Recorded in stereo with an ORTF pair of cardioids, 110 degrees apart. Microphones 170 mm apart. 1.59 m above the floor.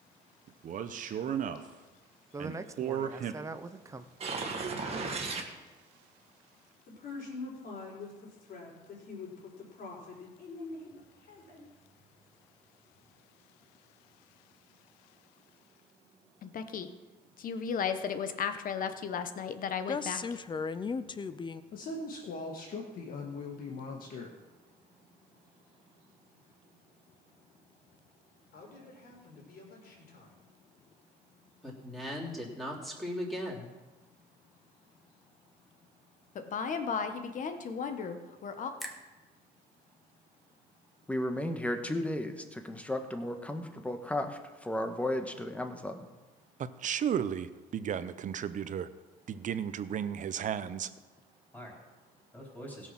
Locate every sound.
0.5 s a man speaking: 50° right, 0.7 m
2.3 s a man speaking: 15° right, 0.8 m
4.2 s a whoosh: 35° right, 1.9 m
6.9 s a woman speaking: 55° left, 4.5 m
10.4 s a woman speaking: 60° left, 5 m
16.4 s a woman speaking: 55° left, 1.1 m
19.9 s a woman speaking: 30° left, 0.7 m
21.7 s a man speaking: 55° left, 1.8 m
28.5 s a man speaking: 60° left, 4.5 m
31.6 s a woman speaking: straight ahead, 3.5 m
36.4 s a woman speaking: 45° left, 1.3 m
38.8 s a finger snap: straight ahead, 1.4 m
41.1 s a man speaking: 10° left, 1.2 m
46.6 s a man speaking: 45° right, 0.8 m
51.5 s a man speaking: 10° left, 3.5 m